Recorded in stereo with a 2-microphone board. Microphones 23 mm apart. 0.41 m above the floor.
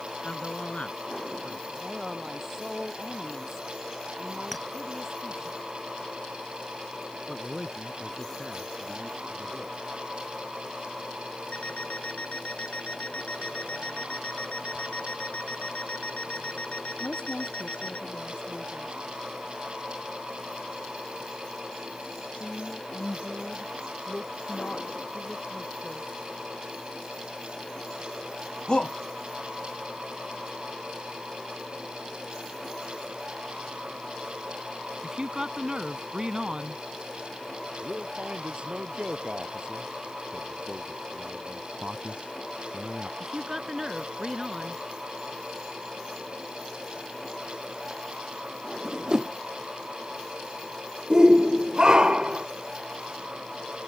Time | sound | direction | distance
0.2 | a man speaking | 70° left (ahead or behind) | ?
1.7 | a woman speaking | 15° right (ahead or behind) | ?
4.5 | a clink | 5° left (ahead or behind) | ?
7.3 | a man speaking | 15° right (ahead or behind) | ?
11.5 | an alarm clock | 75° left (ahead or behind) | ?
17.0 | a woman speaking | 45° left (ahead or behind) | ?
22.3 | a woman speaking | 55° left (ahead or behind) | ?
28.7 | a shout | 40° left (ahead or behind) | ?
35.0 | a woman speaking | 30° right (ahead or behind) | ?
37.8 | a man speaking | 45° right (ahead or behind) | ?
41.8 | a man speaking | 50° right (ahead or behind) | ?
43.2 | a woman speaking | 15° right (ahead or behind) | ?
48.9 | a whoosh | 30° right (ahead or behind) | ?
51.1 | a shout | 40° right (ahead or behind) | ?